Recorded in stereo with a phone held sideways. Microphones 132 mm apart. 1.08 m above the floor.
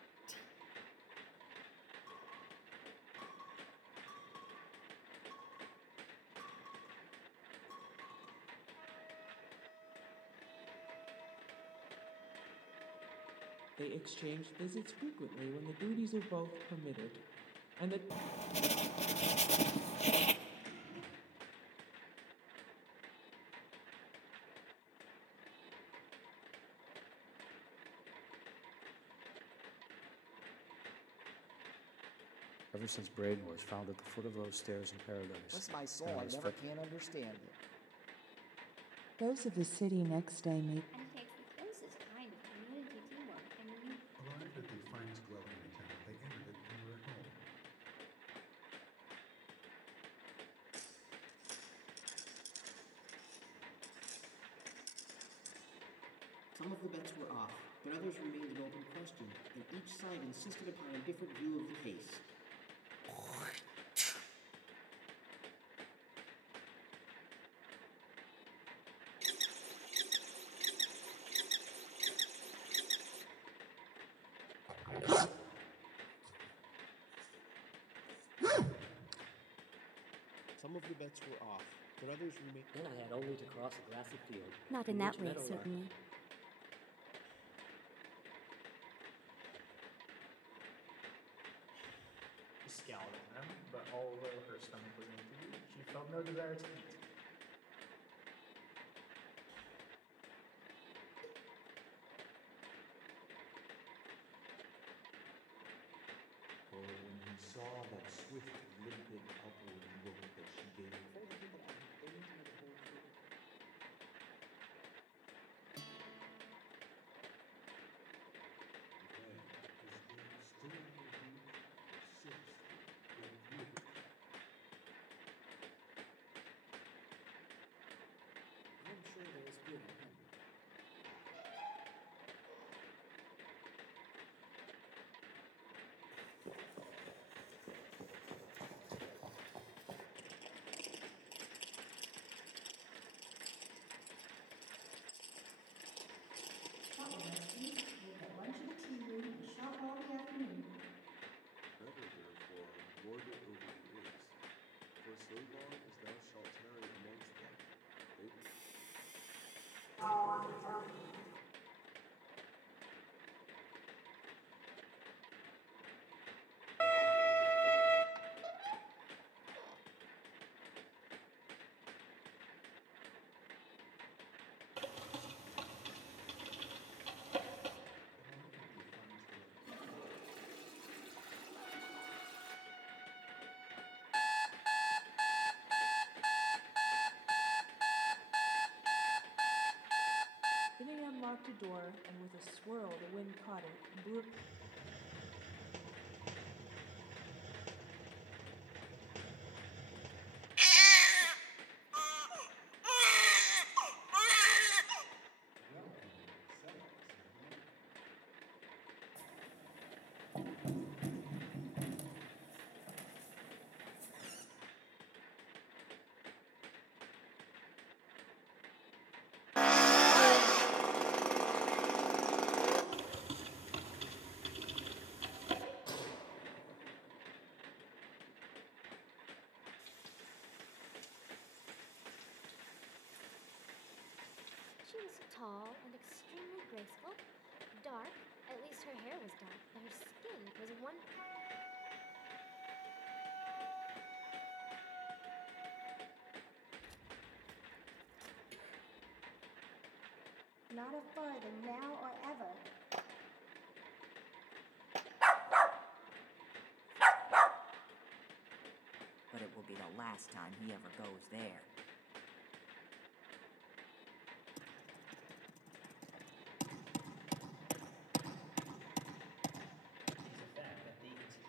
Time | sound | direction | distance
0.3 | whispering | 70° left (ahead or behind) | 0.9 m
2.0 | knocking | 20° right (ahead or behind) | 8 m
8.7 | a flute | 5° right (ahead or behind) | 4 m
13.8 | a woman speaking | 40° right (ahead or behind) | 1.3 m
18.1 | writing | 55° left (ahead or behind) | 1.1 m
20.4 | a drawer | 70° right (ahead or behind) | 5 m
32.7 | a man speaking | 25° left (ahead or behind) | 0.9 m
35.5 | a man speaking | 25° left (ahead or behind) | 0.9 m
39.2 | a woman speaking | 35° right (ahead or behind) | 0.6 m
40.9 | a woman speaking | 60° right (ahead or behind) | 2.5 m
44.2 | a man speaking | centre (ahead or behind) | 5 m
50.7 | tapping | 65° right (ahead or behind) | 4.5 m
56.5 | a man speaking | 70° left (ahead or behind) | 2.5 m
63.1 | throat clearing | 5° right (ahead or behind) | 1.1 m
69.2 | an alarm | 55° right (ahead or behind) | 0.7 m
74.7 | a zipper | 30° right (ahead or behind) | 0.7 m
80.6 | a man speaking | 70° left (ahead or behind) | 0.5 m
82.7 | a man speaking | 40° right (ahead or behind) | 1.7 m
84.7 | a woman speaking | 15° right (ahead or behind) | 0.5 m
87.2 | breathing | 80° left | 2.5 m
92.7 | a man speaking | 5° left (ahead or behind) | 4.5 m
99.5 | breathing | 35° right (ahead or behind) | 1.8 m
101.2 | a cowbell | 65° left (ahead or behind) | 2 m
106.7 | a man speaking | 5° right (ahead or behind) | 2.5 m
111.0 | a man speaking | 75° left (ahead or behind) | 3 m
115.8 | a guitar | 30° right (ahead or behind) | 1.9 m
119.0 | a man speaking | 45° left (ahead or behind) | 3 m
123.8 | chopping | 20° right (ahead or behind) | 0.9 m
128.8 | a man speaking | 85° right | 2.5 m
131.1 | a squeak | 85° right | 8.5 m
136.1 | running footsteps | 60° right (ahead or behind) | 5 m
140.2 | crushing | 40° left (ahead or behind) | 2.5 m
147.0 | a woman speaking | 65° right (ahead or behind) | 10 m
151.7 | a man speaking | 25° left (ahead or behind) | 3 m
158.4 | a squeak | 75° right (ahead or behind) | 3.5 m
160.0 | a sliding door | 20° left (ahead or behind) | 1.1 m
166.8 | a violin | 15° left (ahead or behind) | 1.4 m
168.2 | a squeak | 30° right (ahead or behind) | 0.7 m
174.8 | a bird | 55° right (ahead or behind) | 2.5 m
178.2 | a man speaking | 70° right (ahead or behind) | 6 m
179.6 | a toilet flushing | 40° right (ahead or behind) | 4.5 m
181.6 | a trumpet | 10° left (ahead or behind) | 3.5 m
184.1 | an alarm clock | centre (ahead or behind) | 1.2 m
190.8 | a woman speaking | 40° right (ahead or behind) | 1.6 m
194.3 | a hiss | 65° right (ahead or behind) | 1.5 m
200.6 | a baby crying | 10° right (ahead or behind) | 1.3 m
205.6 | a man speaking | 80° right | 5 m
209.2 | knocking | 65° right (ahead or behind) | 4 m
219.6 | a drill | 10° left (ahead or behind) | 1.7 m
222.9 | a bird | 50° right (ahead or behind) | 2 m
225.9 | a gunshot | 35° left (ahead or behind) | 1.5 m
229.8 | frying | 20° left (ahead or behind) | 2.5 m
234.8 | a woman speaking | 5° right (ahead or behind) | 1.2 m
241.1 | a flute | 60° right (ahead or behind) | 5 m
246.8 | keys jangling | 5° right (ahead or behind) | 1.0 m
248.5 | whispering | 50° right (ahead or behind) | 1.1 m
250.7 | a woman speaking | 25° right (ahead or behind) | 2.5 m
252.9 | a clap | 60° right (ahead or behind) | 0.9 m
255.2 | a dog barking | 5° right (ahead or behind) | 0.5 m
259.3 | a man speaking | 15° left (ahead or behind) | 1.2 m
264.6 | typing on a keyboard | 75° left (ahead or behind) | 2 m
270.2 | a man speaking | 85° right | 5.5 m